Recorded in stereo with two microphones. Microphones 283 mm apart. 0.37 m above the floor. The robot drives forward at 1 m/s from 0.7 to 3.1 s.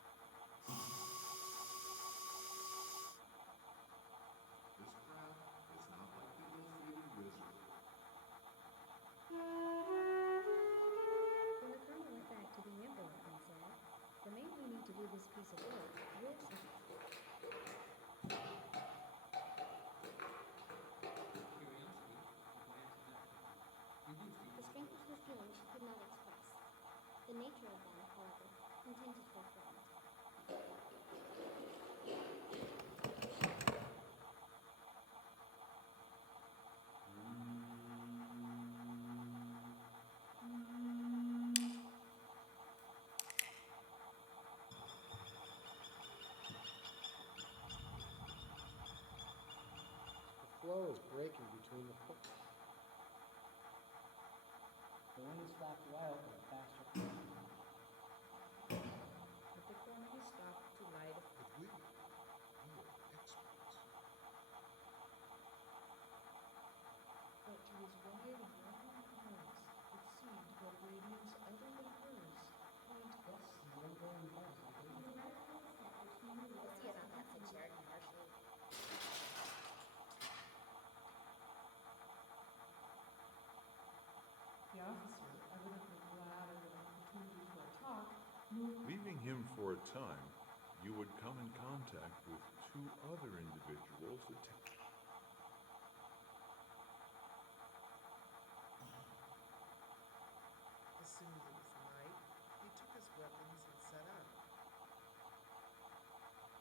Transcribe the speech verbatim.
This crowd is not like the ill-fated wizard. Then the colonel went back to the emperor and said, "The man we need to do this piece of work lives in..." The strength of his feelings she could not express. The nature of them, however, contented her friend. The flow is breaking between the foot. The wind stopped wildly faster. At the corner he stopped to light a... But we, we are experts. But to his wide and wondering eyes, it seemed that radiance other than hers point us the ongoing light. We'll see about that, said Sheridan harshly. The officer, evidently glad of an opportunity for a talk, moved... Leaving him for a time, you would come in contact with two other individuals that... As soon as it was night, he took his weapons and set out.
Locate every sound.
0.7 s a clunk: 85° left, 5 m; by 1.0 s 90° left, 5 m
4.8 s a man speaking: 60° left (ahead or behind), 3.5 m
9.3 s a flute: 65° right (ahead or behind), 2.5 m
11.6 s a woman speaking: 35° right (ahead or behind), 1.1 m
15.6 s a rattle: 40° left (ahead or behind), 4.5 m
21.6 s a man speaking: 40° left (ahead or behind), 4 m
24.6 s a woman speaking: 20° right (ahead or behind), 1.1 m
30.4 s dishes clattering: 55° right (ahead or behind), 8.5 m
32.5 s typing on a keyboard: 65° right (ahead or behind), 1.0 m
37.0 s singing: 5° left (ahead or behind), 6 m
41.5 s a crack: 55° left (ahead or behind), 1.1 m
44.7 s a bird: 75° left (ahead or behind), 2 m
50.4 s a man speaking: 20° right (ahead or behind), 0.9 m
52.2 s a snare drum: 40° right (ahead or behind), 4 m
55.2 s a man speaking: 20° right (ahead or behind), 2 m
56.9 s a door slam: 70° left (ahead or behind), 5 m
59.5 s a woman speaking: 40° left (ahead or behind), 1.1 m
61.4 s a man speaking: 40° right (ahead or behind), 1.1 m
67.5 s a woman speaking: 35° right (ahead or behind), 1.7 m
73.3 s a man speaking: 35° left (ahead or behind), 2.5 m
74.9 s a woman speaking: 40° right (ahead or behind), 3 m
76.6 s a woman speaking: 30° left (ahead or behind), 1.6 m
78.7 s crushing: 45° left (ahead or behind), 9 m
84.7 s a woman speaking: 20° left (ahead or behind), 2.5 m
88.8 s a man speaking: 5° right (ahead or behind), 0.8 m
94.6 s a finger snap: 65° left (ahead or behind), 4.5 m
98.8 s a clunk: 85° right, 10 m
101.0 s a woman speaking: 45° left (ahead or behind), 1.4 m